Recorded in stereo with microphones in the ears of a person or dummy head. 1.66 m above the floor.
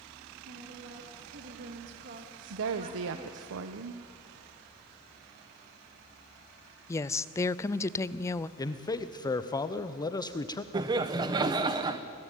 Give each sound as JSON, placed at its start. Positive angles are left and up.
{"t": 0.5, "sound": "a woman speaking", "side_deg": -80, "distance_m": 3.5}
{"t": 2.5, "sound": "a woman speaking", "side_deg": -75, "distance_m": 1.0}
{"t": 6.9, "sound": "a woman speaking", "side_deg": 20, "distance_m": 0.6}
{"t": 8.6, "sound": "a man speaking", "side_deg": 20, "distance_m": 0.9}
{"t": 10.7, "sound": "laughter", "side_deg": -25, "distance_m": 1.0}